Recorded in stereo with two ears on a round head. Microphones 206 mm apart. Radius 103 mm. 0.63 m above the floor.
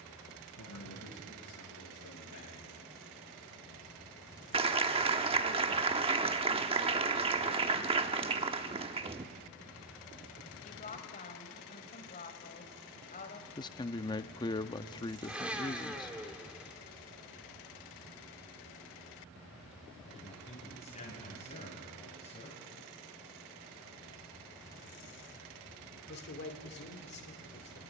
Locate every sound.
0.6 s a man speaking: 75° left (ahead or behind), 6.5 m; by 2.8 s 80° left, 9.5 m
4.5 s a clap: 25° right (ahead or behind), 1.0 m
10.7 s a woman speaking: 35° left (ahead or behind), 2.5 m
13.6 s a man speaking: 20° left (ahead or behind), 0.6 m
15.2 s a blender: 5° right (ahead or behind), 1.8 m
20.1 s a man speaking: 30° left (ahead or behind), 3.5 m
26.1 s a man speaking: 50° left (ahead or behind), 1.7 m